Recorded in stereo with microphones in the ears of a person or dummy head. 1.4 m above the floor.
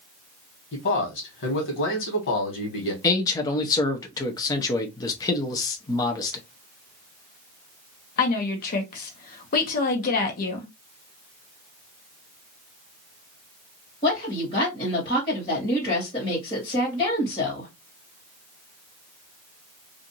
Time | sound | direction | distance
0.7 | a man speaking | 65° left (ahead or behind) | 1.2 m
3.0 | a man speaking | 20° left (ahead or behind) | 0.6 m
8.2 | a woman speaking | 45° left (ahead or behind) | 0.9 m
14.0 | a woman speaking | 25° left (ahead or behind) | 1.6 m